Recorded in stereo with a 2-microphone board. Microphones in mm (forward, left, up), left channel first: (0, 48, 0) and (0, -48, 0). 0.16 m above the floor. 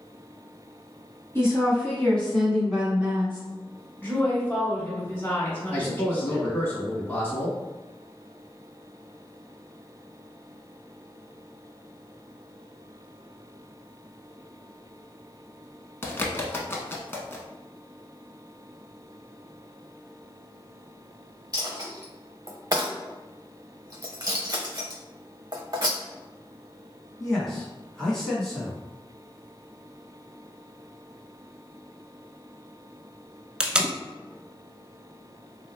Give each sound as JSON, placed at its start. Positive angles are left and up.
{"t": 1.4, "sound": "a woman speaking", "side_deg": 25, "distance_m": 1.5}
{"t": 4.0, "sound": "a woman speaking", "side_deg": 25, "distance_m": 1.5}
{"t": 5.7, "sound": "a man speaking", "side_deg": 20, "distance_m": 1.2}
{"t": 16.0, "sound": "a bird", "side_deg": 25, "distance_m": 0.6}
{"t": 21.5, "sound": "a dropped coin", "side_deg": -40, "distance_m": 0.8}
{"t": 27.2, "sound": "a man speaking", "side_deg": 5, "distance_m": 1.1}
{"t": 33.6, "sound": "tape being pulled", "side_deg": -10, "distance_m": 0.5}